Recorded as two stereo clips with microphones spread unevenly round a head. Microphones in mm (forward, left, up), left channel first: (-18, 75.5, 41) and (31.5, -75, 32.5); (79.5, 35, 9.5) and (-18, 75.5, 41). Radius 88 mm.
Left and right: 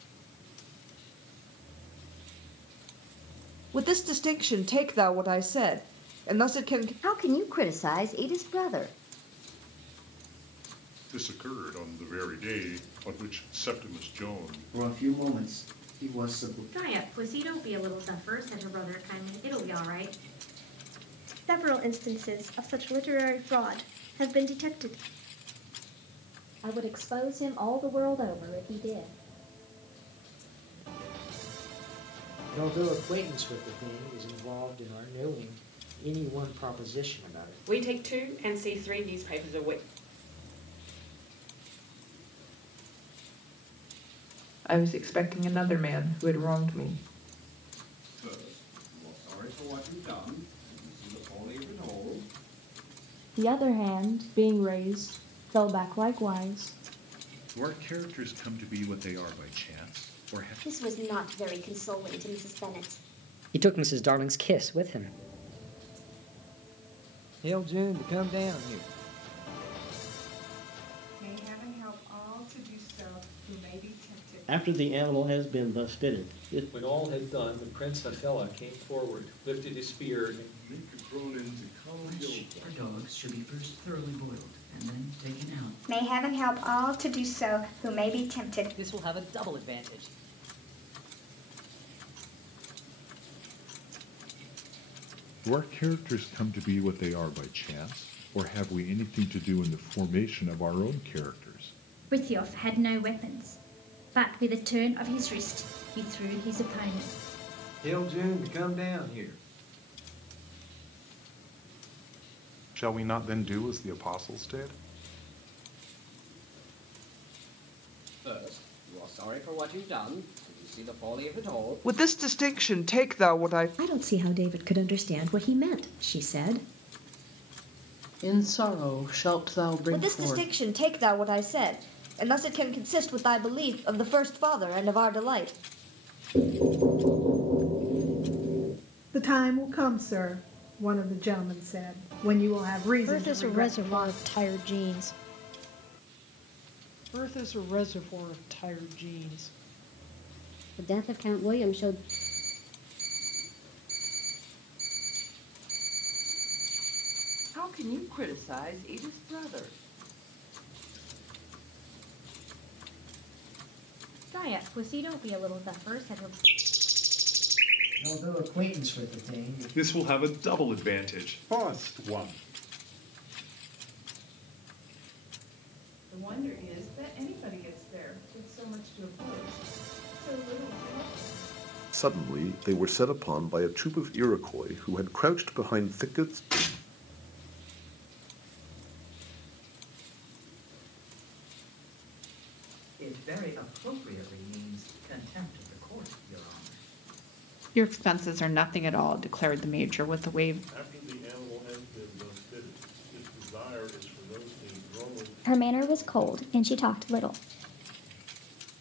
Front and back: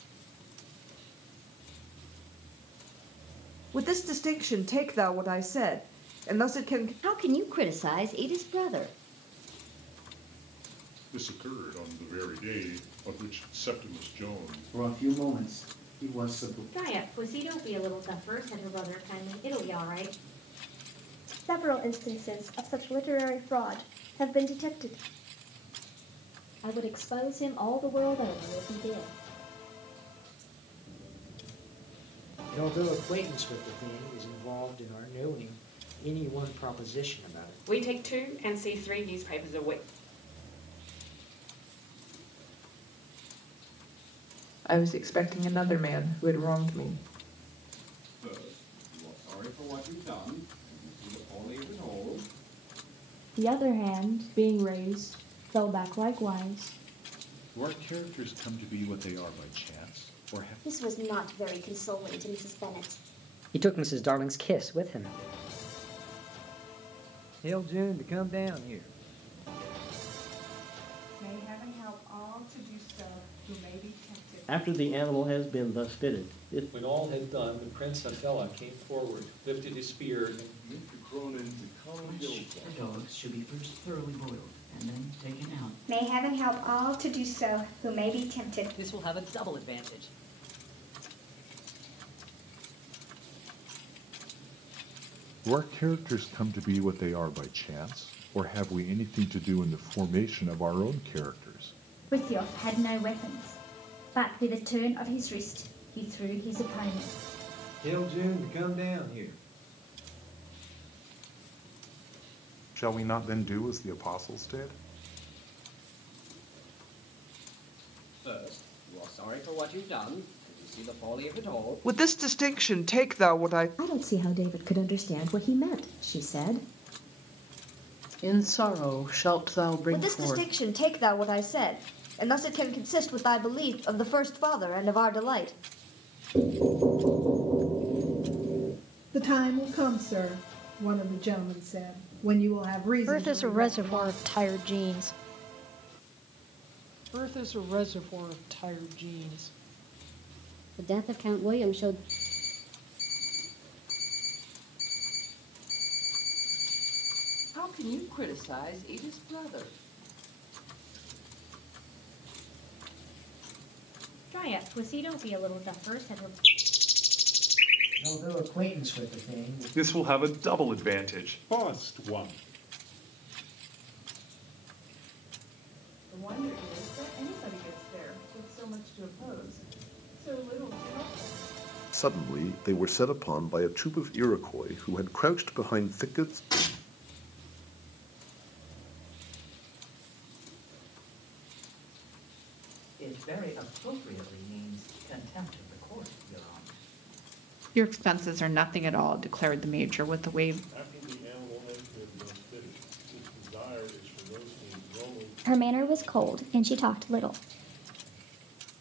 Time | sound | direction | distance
3.7 | a woman speaking | 125° right | 0.6 m
7.0 | a woman speaking | straight behind | 0.8 m
11.1 | a man speaking | 155° right | 1.8 m
14.7 | a man speaking | 105° right | 3 m
16.7 | a woman speaking | 75° right | 2 m
21.5 | a woman speaking | 85° right | 1.2 m
26.6 | a woman speaking | 15° right | 1.2 m
32.5 | a man speaking | 15° right | 2 m
37.7 | a woman speaking | 25° right | 3 m
44.6 | a woman speaking | 25° left | 2.5 m
48.2 | a man speaking | 130° right | 5.5 m
53.4 | a woman speaking | 135° right | 0.8 m
57.5 | a man speaking | 50° right | 1.3 m
60.6 | a woman speaking | 20° left | 2.5 m
63.5 | a man speaking | 110° right | 0.6 m
67.4 | a man speaking | 115° right | 0.6 m
71.2 | a woman speaking | 120° right | 5.5 m
74.5 | a man speaking | 80° right | 0.9 m
76.7 | a man speaking | 165° left | 2.5 m
80.6 | a man speaking | 95° right | 5 m
82.0 | a man speaking | 65° right | 5.5 m
85.9 | a woman speaking | 160° right | 2.5 m
88.8 | a man speaking | 15° right | 1.5 m
95.5 | a man speaking | 95° left | 0.6 m
102.1 | a woman speaking | 85° right | 1.6 m
107.8 | a man speaking | 155° right | 3 m
112.8 | a man speaking | 5° left | 1.0 m
118.2 | a man speaking | 20° right | 2 m
121.8 | a woman speaking | 25° left | 0.6 m
123.8 | a woman speaking | 75° right | 0.9 m
128.2 | a woman speaking | 40° left | 1.4 m
129.9 | a woman speaking | 20° right | 1.2 m
136.3 | knocking | 130° right | 2.5 m
139.1 | a woman speaking | 145° right | 1.4 m
143.1 | a woman speaking | 70° left | 0.5 m
147.1 | a woman speaking | 125° left | 1.0 m
150.8 | a woman speaking | 145° left | 0.7 m
152.1 | an alarm clock | 70° right | 5.5 m
157.5 | a woman speaking | 5° left | 1.7 m
164.3 | a woman speaking | 10° right | 1.1 m
166.4 | a bird | 5° left | 1.4 m
168.0 | a man speaking | 120° right | 6.5 m
169.8 | a man speaking | 85° left | 1.4 m
171.5 | a man speaking | straight ahead | 1.8 m
176.1 | a woman speaking | 120° right | 5.5 m
181.9 | a man speaking | 10° right | 0.7 m
186.5 | tearing paper | 25° left | 2.5 m
193.0 | a man speaking | 50° right | 4 m
197.8 | a woman speaking | 155° left | 0.7 m
200.7 | a man speaking | 150° right | 4.5 m
205.4 | a woman speaking | 140° left | 0.5 m